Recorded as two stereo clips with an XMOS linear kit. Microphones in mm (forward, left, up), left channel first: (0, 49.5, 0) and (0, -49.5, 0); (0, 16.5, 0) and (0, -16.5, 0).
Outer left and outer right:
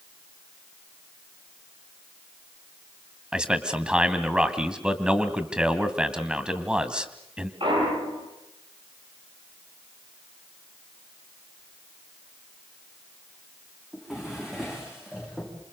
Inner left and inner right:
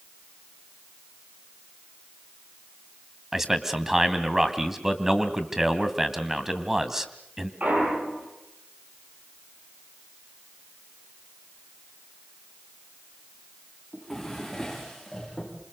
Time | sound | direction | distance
3.3 | a man speaking | 10° right (ahead or behind) | 2 m
7.6 | a clunk | 60° right (ahead or behind) | 7 m
13.9 | a drawer | 5° right (ahead or behind) | 7.5 m